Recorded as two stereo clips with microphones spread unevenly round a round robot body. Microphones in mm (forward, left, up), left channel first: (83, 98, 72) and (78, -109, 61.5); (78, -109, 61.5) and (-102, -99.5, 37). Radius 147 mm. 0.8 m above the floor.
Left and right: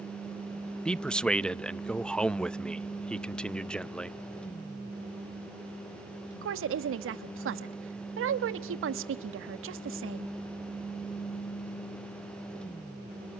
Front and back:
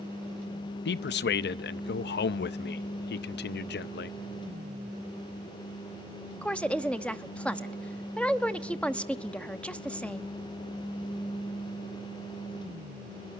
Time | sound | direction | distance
0.8 | a man speaking | straight ahead | 0.6 m
6.4 | a woman speaking | 90° right | 1.2 m